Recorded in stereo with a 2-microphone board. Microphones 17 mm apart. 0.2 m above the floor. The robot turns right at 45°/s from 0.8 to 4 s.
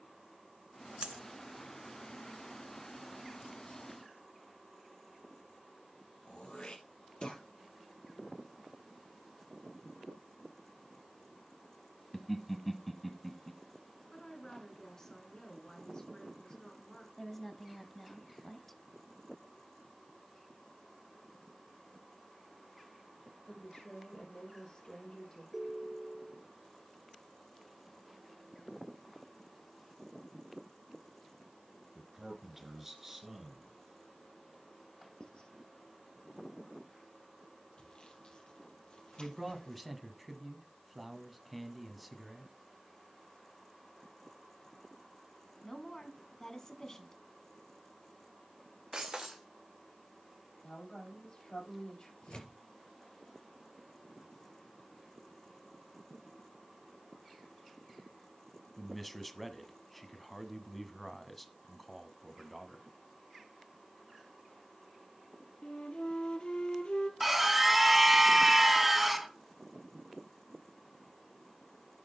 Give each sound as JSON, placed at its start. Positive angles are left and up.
{"t": 1.0, "sound": "a dropped coin", "side_deg": -70, "distance_m": 0.5}
{"t": 6.3, "sound": "throat clearing", "side_deg": 80, "distance_m": 2.5}
{"t": 12.1, "sound": "laughter", "side_deg": 10, "distance_m": 1.2}
{"t": 14.1, "sound": "a woman speaking", "side_deg": 45, "distance_m": 2.5}
{"t": 17.2, "sound": "a woman speaking", "side_deg": 20, "distance_m": 1.1}
{"t": 23.5, "sound": "a woman speaking", "side_deg": 75, "distance_m": 5.0}
{"t": 25.5, "sound": "a ringtone", "side_deg": 10, "distance_m": 2.5}
{"t": 31.9, "sound": "a man speaking", "side_deg": -15, "distance_m": 2.5}
{"t": 35.2, "sound": "writing", "side_deg": 65, "distance_m": 1.3}
{"t": 37.8, "sound": "sawing", "side_deg": 75, "distance_m": 4.0}
{"t": 39.2, "sound": "a man speaking", "side_deg": 0, "distance_m": 1.4}
{"t": 45.6, "sound": "a woman speaking", "side_deg": 35, "distance_m": 1.9}
{"t": 48.9, "sound": "breaking glass", "side_deg": -55, "distance_m": 1.7}
{"t": 50.6, "sound": "a woman speaking", "side_deg": 65, "distance_m": 6.0}
{"t": 52.2, "sound": "tearing paper", "side_deg": 70, "distance_m": 4.0}
{"t": 58.8, "sound": "a man speaking", "side_deg": 10, "distance_m": 1.3}
{"t": 65.6, "sound": "a flute", "side_deg": 75, "distance_m": 1.1}
{"t": 67.2, "sound": "a scream", "side_deg": -10, "distance_m": 1.5}